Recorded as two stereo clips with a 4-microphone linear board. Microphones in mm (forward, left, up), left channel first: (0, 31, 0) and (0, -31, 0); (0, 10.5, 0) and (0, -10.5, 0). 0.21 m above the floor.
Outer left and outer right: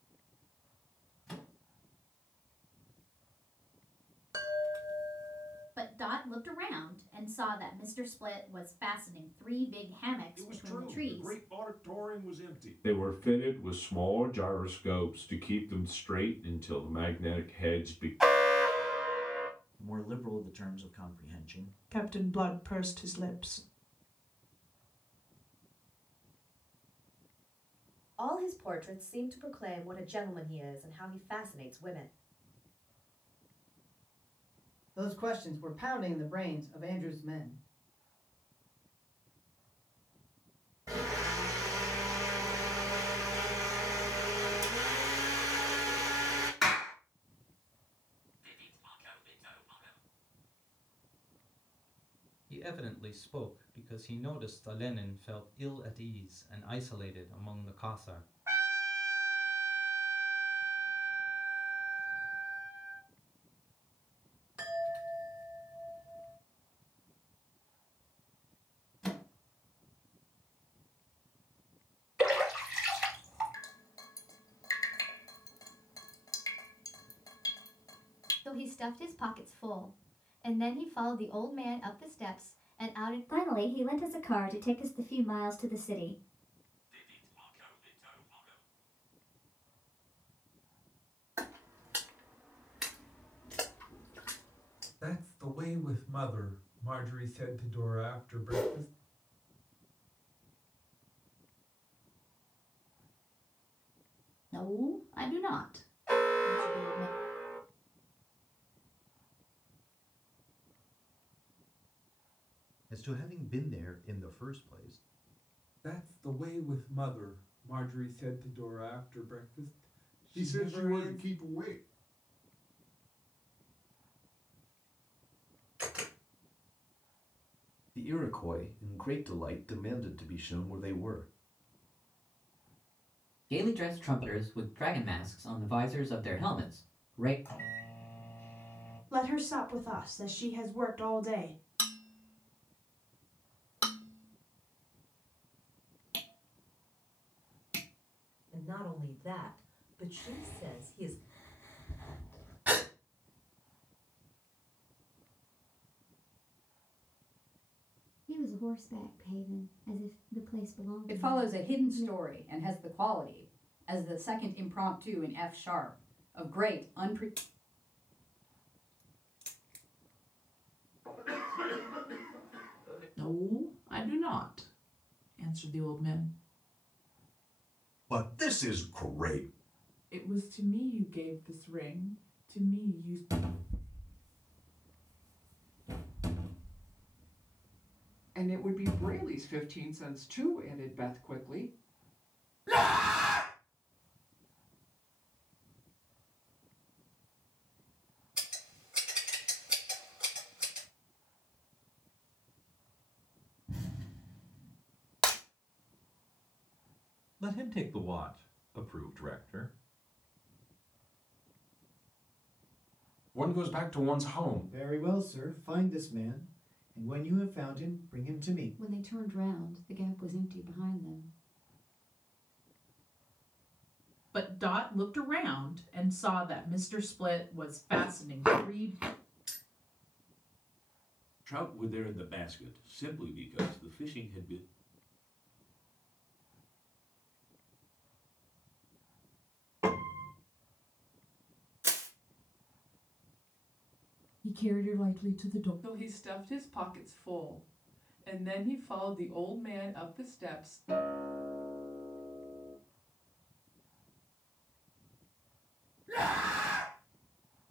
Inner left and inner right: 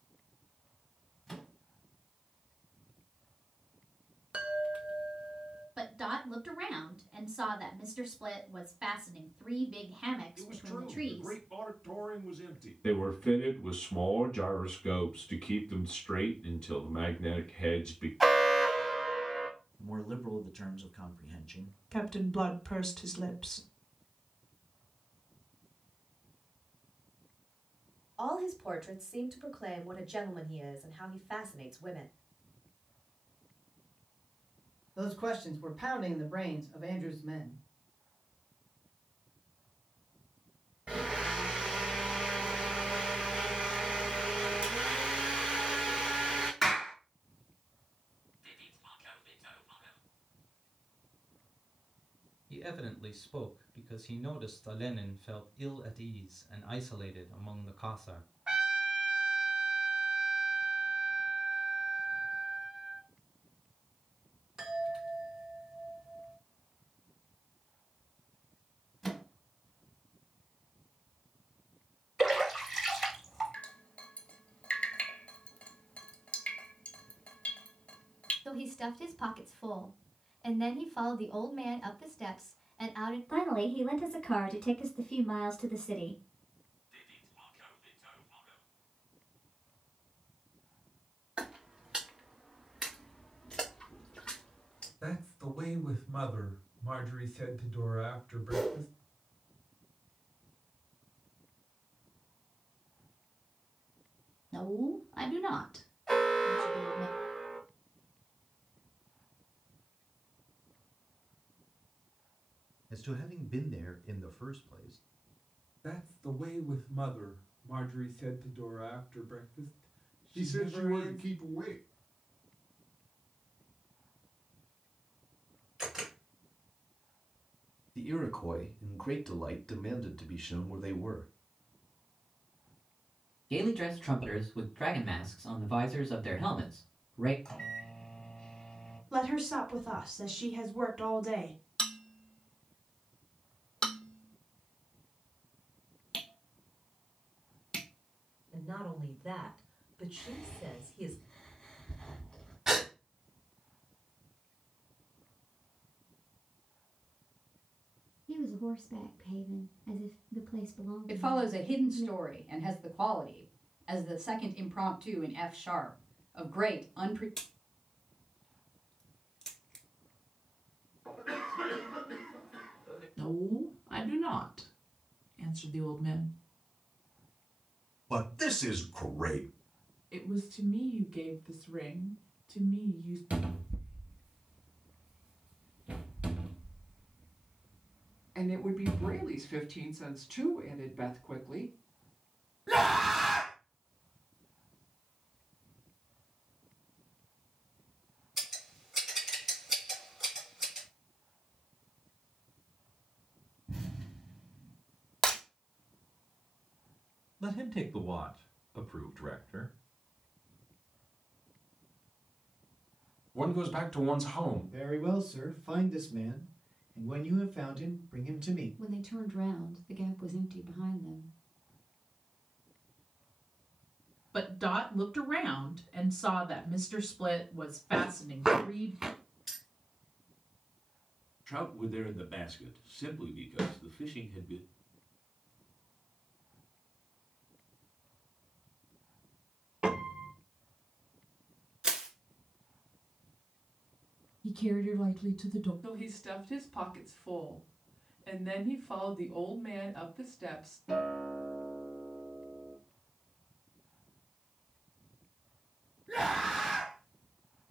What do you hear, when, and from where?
1.3 s a microwave: 5° left (ahead or behind), 1.2 m
4.3 s a chime: 70° right (ahead or behind), 0.6 m
5.8 s a woman speaking: 35° right (ahead or behind), 1.4 m
10.4 s a man speaking: centre (ahead or behind), 2.5 m
12.8 s a man speaking: 30° left (ahead or behind), 1.7 m
18.2 s an alarm: 10° right (ahead or behind), 1.5 m
19.8 s a man speaking: 15° left (ahead or behind), 1.0 m
21.9 s a woman speaking: 20° left (ahead or behind), 1.0 m
28.2 s a woman speaking: 20° right (ahead or behind), 1.1 m
35.0 s a man speaking: 15° right (ahead or behind), 1.8 m
40.9 s a blender: 65° right (ahead or behind), 1.9 m
46.6 s a clap: 5° left (ahead or behind), 2.5 m
48.4 s whispering: 20° right (ahead or behind), 1.1 m
52.5 s a man speaking: centre (ahead or behind), 1.0 m
58.5 s a trumpet: 45° right (ahead or behind), 0.7 m
64.6 s a chime: 20° right (ahead or behind), 2.5 m
69.0 s a microwave: 10° left (ahead or behind), 0.8 m
72.2 s a splash: 10° right (ahead or behind), 2.5 m
73.5 s dripping: 80° left, 0.7 m
78.5 s a woman speaking: 15° left (ahead or behind), 1.0 m
83.3 s a woman speaking: 30° left (ahead or behind), 1.6 m
86.9 s whispering: 5° left (ahead or behind), 1.2 m
91.4 s footsteps: 45° right (ahead or behind), 1.4 m; by 94.9 s 45° left (ahead or behind), 1.7 m
95.0 s a man speaking: 5° right (ahead or behind), 3 m
98.5 s a whoosh: 5° left (ahead or behind), 0.8 m
104.5 s a woman speaking: 30° left (ahead or behind), 1.4 m
106.1 s an alarm: 10° left (ahead or behind), 1.6 m
112.9 s a man speaking: 5° right (ahead or behind), 1.0 m
115.8 s a man speaking: centre (ahead or behind), 2.5 m
120.3 s a man speaking: centre (ahead or behind), 3 m
125.8 s a camera shutter: 20° right (ahead or behind), 2.5 m
128.0 s a man speaking: 25° left (ahead or behind), 1.6 m
133.5 s a man speaking: 10° left (ahead or behind), 1.3 m
137.4 s a microwave: 30° left (ahead or behind), 1.0 m
139.1 s a woman speaking: 30° right (ahead or behind), 2.5 m
141.8 s a bell: 30° left (ahead or behind), 1.4 m
148.5 s a woman speaking: 40° right (ahead or behind), 2.0 m
150.2 s whispering: 30° left (ahead or behind), 1.2 m
152.7 s a gasp: 25° right (ahead or behind), 1.0 m
158.3 s a woman speaking: 45° left (ahead or behind), 1.8 m
161.1 s a woman speaking: 40° right (ahead or behind), 1.3 m
167.4 s a crack: 20° left (ahead or behind), 1.1 m
171.1 s a cough: 20° right (ahead or behind), 2.5 m
173.2 s a woman speaking: 5° right (ahead or behind), 2.5 m
178.1 s a man speaking: 20° left (ahead or behind), 1.5 m
180.1 s a woman speaking: 30° right (ahead or behind), 2 m
183.3 s a cupboard door: 70° right (ahead or behind), 1.2 m
188.3 s a woman speaking: 10° right (ahead or behind), 1.9 m
192.7 s a scream: 10° right (ahead or behind), 1.4 m
198.4 s scissors: 15° right (ahead or behind), 2 m
203.7 s an explosion: 5° right (ahead or behind), 3 m
205.2 s breaking glass: 10° left (ahead or behind), 2 m
207.4 s a man speaking: 10° right (ahead or behind), 1.0 m
213.3 s a man speaking: 15° left (ahead or behind), 1.5 m
214.7 s a man speaking: 35° right (ahead or behind), 1.5 m
218.8 s a woman speaking: 20° right (ahead or behind), 1.8 m
224.3 s a woman speaking: centre (ahead or behind), 2 m
227.9 s a zipper: 20° right (ahead or behind), 0.7 m
229.5 s keys jangling: 5° right (ahead or behind), 2 m
231.5 s a man speaking: 5° left (ahead or behind), 1.3 m
233.6 s a snare drum: 20° right (ahead or behind), 1.5 m
239.8 s a piano: 50° right (ahead or behind), 1.2 m
241.8 s crushing: 35° right (ahead or behind), 1.5 m
244.4 s a woman speaking: 35° left (ahead or behind), 1.7 m
245.8 s a woman speaking: centre (ahead or behind), 1.5 m
250.9 s a guitar: 20° right (ahead or behind), 1.8 m
256.1 s a scream: 15° right (ahead or behind), 2.5 m